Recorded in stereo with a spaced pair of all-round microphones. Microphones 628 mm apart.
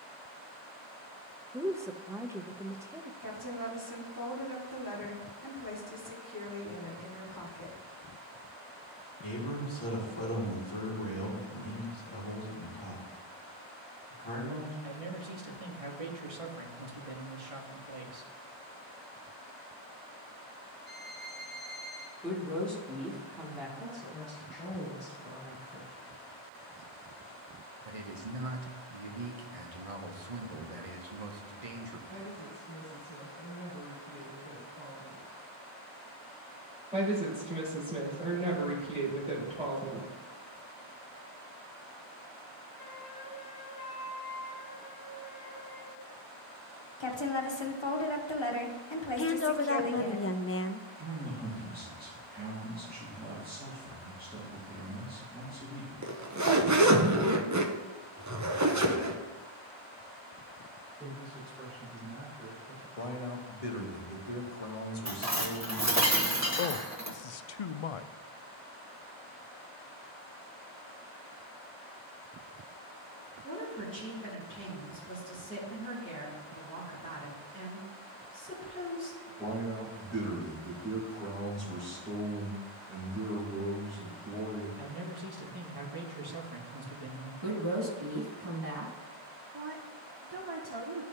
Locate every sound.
1.5 s a woman speaking: 5° right (ahead or behind), 0.7 m
3.2 s a woman speaking: 35° left (ahead or behind), 1.8 m
9.2 s a man speaking: 35° left (ahead or behind), 2.5 m
14.8 s a man speaking: 70° right (ahead or behind), 1.3 m
20.9 s a violin: 35° left (ahead or behind), 1.9 m
22.2 s a woman speaking: centre (ahead or behind), 2.5 m
23.8 s a woman speaking: 15° right (ahead or behind), 3.5 m
27.9 s a man speaking: 70° right (ahead or behind), 1.1 m
32.1 s a woman speaking: 60° right (ahead or behind), 3.5 m
36.9 s a woman speaking: 10° right (ahead or behind), 4 m
42.8 s a flute: 35° left (ahead or behind), 1.3 m
47.0 s a woman speaking: 50° left (ahead or behind), 1.2 m
49.2 s a woman speaking: 25° left (ahead or behind), 0.5 m
51.0 s a man speaking: 15° right (ahead or behind), 2.0 m
56.0 s a zipper: 30° right (ahead or behind), 0.8 m
61.0 s a man speaking: centre (ahead or behind), 3 m
63.0 s a man speaking: 75° left (ahead or behind), 1.2 m
65.0 s dishes clattering: 25° right (ahead or behind), 1.2 m
66.6 s a man speaking: 70° left (ahead or behind), 0.6 m
73.4 s a woman speaking: 20° left (ahead or behind), 2.5 m
79.4 s a man speaking: centre (ahead or behind), 3.5 m
84.8 s a man speaking: 40° right (ahead or behind), 1.6 m
87.4 s a woman speaking: 65° right (ahead or behind), 2.5 m
89.5 s a woman speaking: 40° right (ahead or behind), 0.9 m